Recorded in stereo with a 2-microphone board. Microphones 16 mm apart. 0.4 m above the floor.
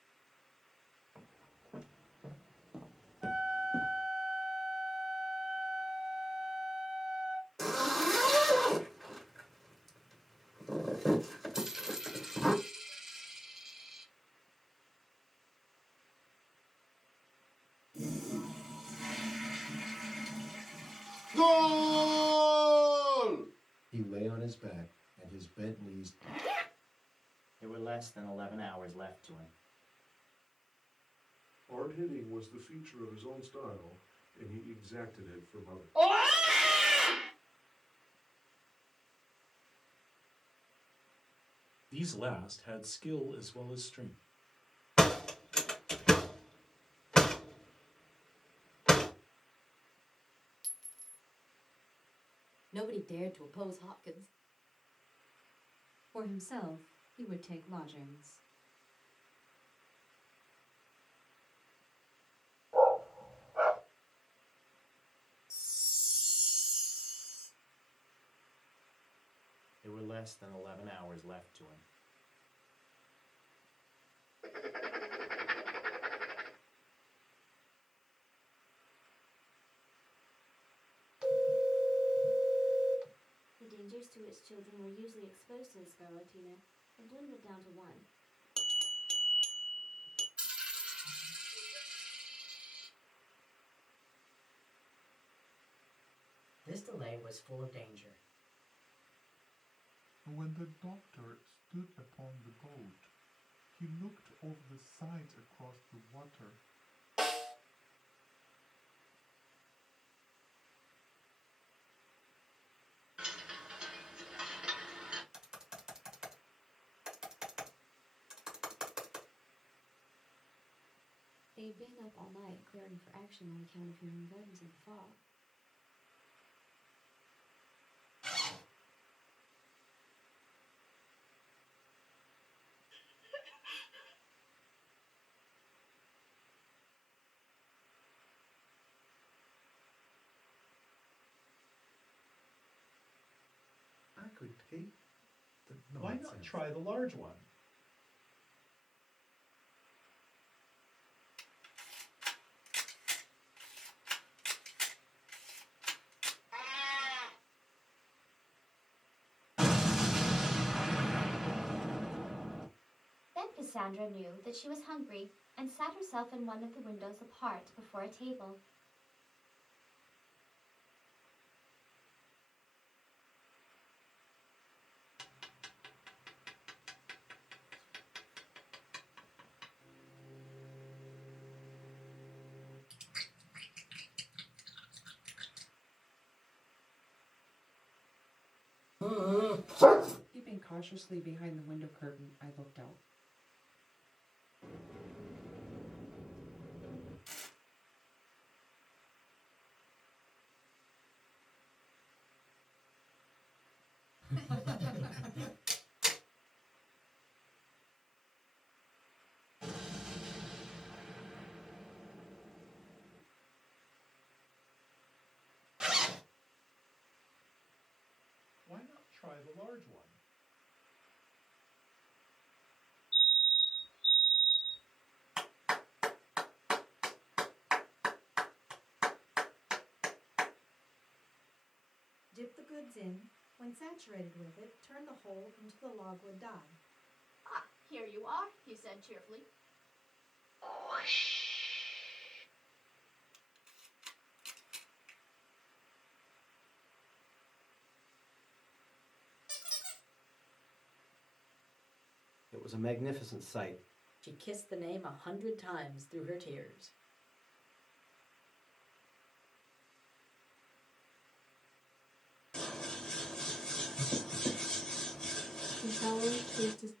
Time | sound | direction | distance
1.1 | footsteps | 80° right | 1.8 m
3.2 | a flute | 55° right (ahead or behind) | 2 m
7.6 | a zipper | centre (ahead or behind) | 1.6 m
11.5 | a dropped coin | 30° right (ahead or behind) | 0.6 m
17.9 | a toilet flushing | 15° right (ahead or behind) | 1.3 m
21.3 | a shout | 10° left (ahead or behind) | 1.0 m
23.9 | a man speaking | 35° right (ahead or behind) | 1.4 m
26.2 | a zipper | 10° right (ahead or behind) | 0.8 m
27.6 | a man speaking | 55° right (ahead or behind) | 1.7 m
31.7 | a man speaking | 50° right (ahead or behind) | 2 m
36.0 | a scream | 50° right (ahead or behind) | 2.5 m
41.9 | a man speaking | 25° left (ahead or behind) | 0.9 m
45.0 | a door slam | 35° left (ahead or behind) | 1.0 m
50.6 | a clink | centre (ahead or behind) | 0.8 m
52.7 | a woman speaking | 15° left (ahead or behind) | 1.0 m
56.1 | a woman speaking | centre (ahead or behind) | 1.2 m
62.7 | a dog barking | 65° right (ahead or behind) | 0.9 m
65.5 | a chime | 40° right (ahead or behind) | 2 m
69.8 | a man speaking | 25° right (ahead or behind) | 0.8 m
74.4 | writing | 25° left (ahead or behind) | 1.1 m
81.2 | a phone ringing | 45° right (ahead or behind) | 1.8 m
83.6 | a woman speaking | 20° right (ahead or behind) | 1.1 m
88.6 | a bell | 40° left (ahead or behind) | 0.9 m
90.4 | a dropped coin | 70° right (ahead or behind) | 1.2 m
96.7 | a man speaking | 35° right (ahead or behind) | 2.5 m
100.2 | a man speaking | 45° right (ahead or behind) | 2 m
107.2 | a snare drum | 25° right (ahead or behind) | 1.2 m
113.2 | a chime | 60° right (ahead or behind) | 1.5 m
115.3 | typing on a keyboard | 45° right (ahead or behind) | 1.3 m
121.6 | a woman speaking | 25° right (ahead or behind) | 0.8 m
128.2 | a zipper | 40° left (ahead or behind) | 1.1 m
132.9 | laughter | centre (ahead or behind) | 1.1 m
144.2 | a man speaking | 5° right (ahead or behind) | 1.2 m
146.0 | a man speaking | 45° right (ahead or behind) | 1.9 m
151.4 | a camera shutter | 35° left (ahead or behind) | 1.2 m
156.5 | a cat meowing | 85° right | 1.7 m
159.6 | an explosion | 35° right (ahead or behind) | 1.7 m
163.3 | a woman speaking | 55° right (ahead or behind) | 2 m
175.2 | ticking | 30° right (ahead or behind) | 1.1 m
179.8 | a microwave | centre (ahead or behind) | 1.3 m
182.9 | chewing | 40° right (ahead or behind) | 2 m
189.0 | a dog barking | 30° right (ahead or behind) | 0.9 m
190.3 | a woman speaking | 5° left (ahead or behind) | 1.7 m
194.6 | a sliding door | 30° right (ahead or behind) | 1.5 m
197.3 | tearing paper | 15° left (ahead or behind) | 0.6 m
204.2 | laughter | 45° right (ahead or behind) | 2.5 m
205.7 | a camera shutter | 30° right (ahead or behind) | 1.2 m
209.6 | an explosion | 30° right (ahead or behind) | 1.4 m
215.8 | a zipper | 55° right (ahead or behind) | 0.8 m
218.7 | a man speaking | 45° right (ahead or behind) | 2 m
223.1 | a fire alarm | 20° left (ahead or behind) | 1.7 m
225.4 | a clap | 45° right (ahead or behind) | 2 m
232.3 | a woman speaking | 5° right (ahead or behind) | 1.1 m
237.4 | a woman speaking | 35° right (ahead or behind) | 1.7 m
240.6 | a whoosh | 25° left (ahead or behind) | 0.8 m
243.3 | a camera shutter | 35° right (ahead or behind) | 0.7 m
245.1 | a finger snap | 45° right (ahead or behind) | 1.9 m
249.5 | a squeak | 65° right (ahead or behind) | 2 m
252.5 | a man speaking | 20° right (ahead or behind) | 0.9 m
254.2 | a man speaking | 25° right (ahead or behind) | 0.9 m
262.5 | scissors | 45° left (ahead or behind) | 1.0 m
265.8 | a woman speaking | 5° left (ahead or behind) | 0.8 m